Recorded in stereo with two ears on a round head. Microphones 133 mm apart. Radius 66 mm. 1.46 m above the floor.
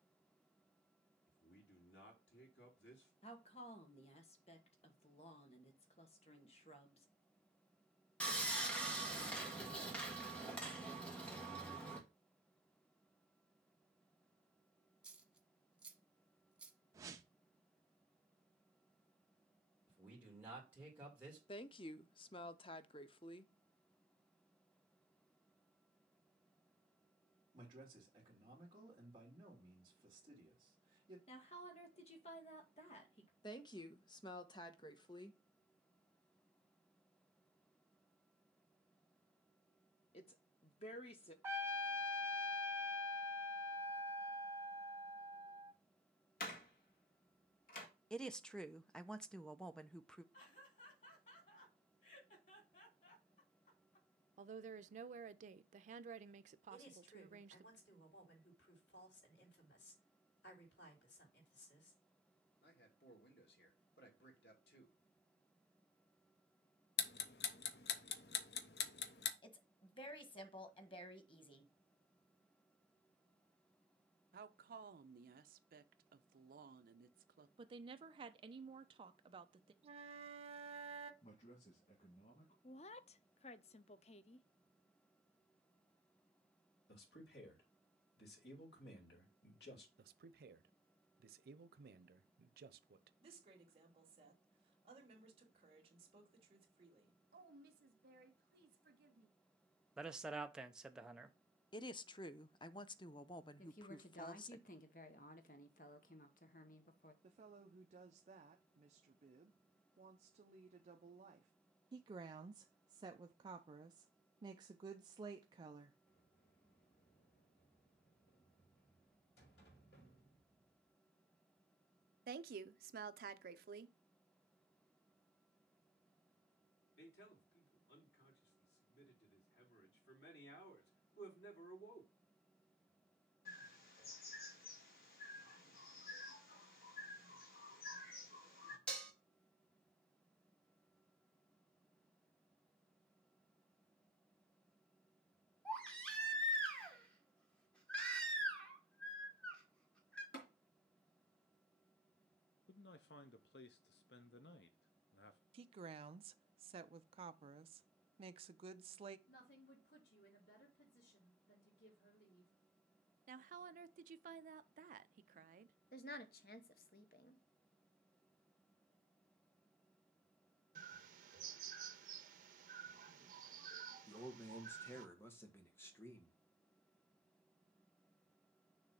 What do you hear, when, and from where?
1.3 s a man speaking: 85° left, 4 m
3.2 s a woman speaking: 45° left (ahead or behind), 1.4 m
8.2 s sawing: 10° left (ahead or behind), 1.5 m
15.0 s a dropped coin: 5° right (ahead or behind), 1.0 m
16.9 s a whoosh: 20° right (ahead or behind), 0.7 m
19.9 s a man speaking: 10° right (ahead or behind), 2.5 m
21.5 s a woman speaking: 35° left (ahead or behind), 0.6 m
27.5 s a man speaking: 25° right (ahead or behind), 2.5 m
31.3 s a woman speaking: 45° left (ahead or behind), 1.8 m
33.4 s a woman speaking: 30° left (ahead or behind), 0.9 m
40.1 s a woman speaking: 40° left (ahead or behind), 0.6 m
41.4 s a trumpet: 15° right (ahead or behind), 1.0 m
46.4 s a door slam: 65° left (ahead or behind), 1.5 m
48.1 s a woman speaking: 5° left (ahead or behind), 0.6 m
50.3 s laughter: 55° left (ahead or behind), 3 m
54.4 s a woman speaking: 50° right (ahead or behind), 0.6 m
56.7 s a woman speaking: 85° left, 4 m
62.6 s a man speaking: 80° left, 2.5 m
67.0 s ticking: 75° left (ahead or behind), 0.7 m
69.4 s a woman speaking: 35° left (ahead or behind), 1.2 m
74.3 s a woman speaking: 65° right (ahead or behind), 0.7 m
77.6 s a woman speaking: 35° right (ahead or behind), 0.7 m
79.8 s a flute: 40° right (ahead or behind), 0.7 m
81.2 s a man speaking: 50° left (ahead or behind), 2 m
82.6 s a woman speaking: 45° left (ahead or behind), 0.5 m
86.9 s a man speaking: 75° left (ahead or behind), 3 m
90.0 s a man speaking: 70° right (ahead or behind), 0.7 m
93.2 s a woman speaking: 35° right (ahead or behind), 2.5 m
97.3 s a woman speaking: 70° right (ahead or behind), 1.9 m
100.0 s a man speaking: 5° right (ahead or behind), 0.7 m
101.7 s a woman speaking: 30° left (ahead or behind), 0.5 m
103.6 s a woman speaking: 55° left (ahead or behind), 0.9 m
107.2 s a woman speaking: 45° right (ahead or behind), 0.8 m
111.9 s a woman speaking: 25° right (ahead or behind), 0.5 m
116.1 s a sliding door: 80° left, 4 m
122.3 s a woman speaking: 65° right (ahead or behind), 0.7 m
127.0 s a man speaking: 90° left, 3.5 m
133.4 s a bird: 70° left (ahead or behind), 3 m
138.9 s dishes clattering: 5° left (ahead or behind), 1.4 m
145.7 s a baby crying: 10° left (ahead or behind), 1.6 m
150.3 s tapping: 65° left (ahead or behind), 3 m
152.7 s a man speaking: 80° left, 0.6 m
155.5 s a woman speaking: 40° right (ahead or behind), 0.5 m
159.3 s a woman speaking: 80° left, 3 m
163.3 s a woman speaking: 55° right (ahead or behind), 0.5 m
165.9 s a woman speaking: 65° left (ahead or behind), 1.0 m
170.8 s a bird: 60° right (ahead or behind), 0.9 m
174.1 s a man speaking: 15° left (ahead or behind), 1.3 m